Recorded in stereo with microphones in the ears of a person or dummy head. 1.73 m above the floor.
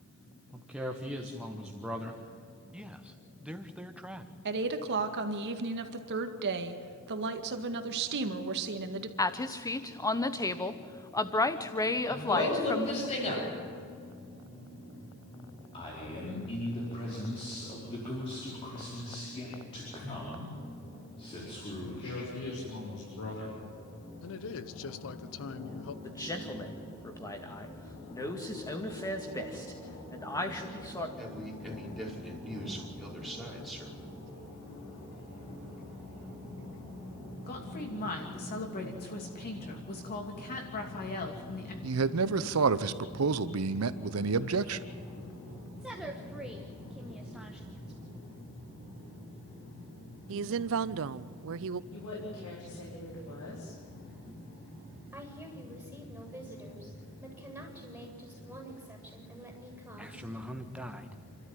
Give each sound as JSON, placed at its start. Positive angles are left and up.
{"t": 0.5, "sound": "a man speaking", "side_deg": -10, "distance_m": 1.5}
{"t": 2.7, "sound": "a man speaking", "side_deg": -5, "distance_m": 1.2}
{"t": 4.5, "sound": "a woman speaking", "side_deg": -60, "distance_m": 1.9}
{"t": 9.2, "sound": "a woman speaking", "side_deg": 15, "distance_m": 1.0}
{"t": 12.1, "sound": "a woman speaking", "side_deg": 35, "distance_m": 8.0}
{"t": 15.7, "sound": "a man speaking", "side_deg": 30, "distance_m": 5.0}
{"t": 21.8, "sound": "a man speaking", "side_deg": 80, "distance_m": 6.0}
{"t": 24.2, "sound": "a man speaking", "side_deg": 75, "distance_m": 1.2}
{"t": 26.0, "sound": "a man speaking", "side_deg": 15, "distance_m": 2.5}
{"t": 31.2, "sound": "a man speaking", "side_deg": 0, "distance_m": 5.5}
{"t": 37.5, "sound": "a woman speaking", "side_deg": 45, "distance_m": 3.0}
{"t": 41.8, "sound": "a man speaking", "side_deg": -75, "distance_m": 0.9}
{"t": 45.8, "sound": "a woman speaking", "side_deg": -5, "distance_m": 1.1}
{"t": 50.3, "sound": "a woman speaking", "side_deg": -70, "distance_m": 0.6}
{"t": 51.9, "sound": "a woman speaking", "side_deg": 80, "distance_m": 4.5}
{"t": 55.1, "sound": "a woman speaking", "side_deg": -10, "distance_m": 8.0}
{"t": 60.0, "sound": "a man speaking", "side_deg": -5, "distance_m": 1.5}